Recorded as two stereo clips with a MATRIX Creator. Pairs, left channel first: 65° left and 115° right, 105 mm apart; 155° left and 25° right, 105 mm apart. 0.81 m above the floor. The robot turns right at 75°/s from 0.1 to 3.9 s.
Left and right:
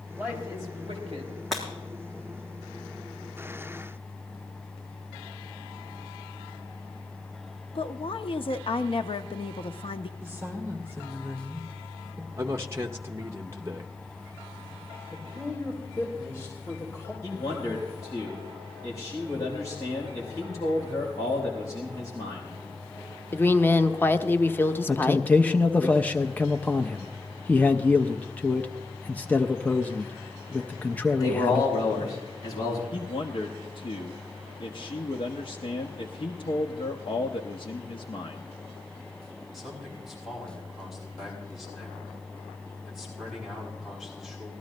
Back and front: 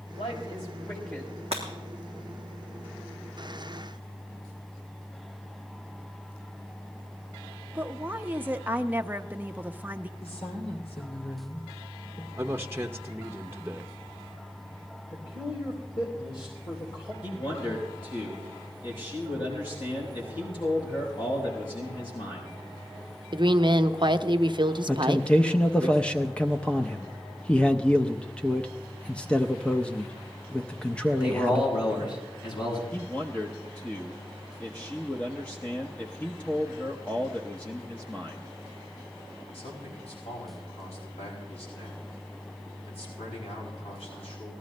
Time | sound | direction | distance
0.2 | a woman speaking | 175° left | 4 m
1.5 | breaking glass | 25° right | 3.5 m
7.8 | a woman speaking | 50° left | 0.7 m
10.2 | a woman speaking | 175° left | 2.5 m
12.4 | a man speaking | 80° right | 0.6 m
15.1 | a man speaking | 130° left | 2.5 m
17.2 | a man speaking | 125° left | 3.5 m
23.3 | a woman speaking | straight ahead | 0.7 m
24.9 | a man speaking | 105° left | 0.6 m
31.1 | a man speaking | 120° left | 6 m
32.9 | a man speaking | 80° left | 0.9 m
39.5 | a man speaking | 160° left | 5.5 m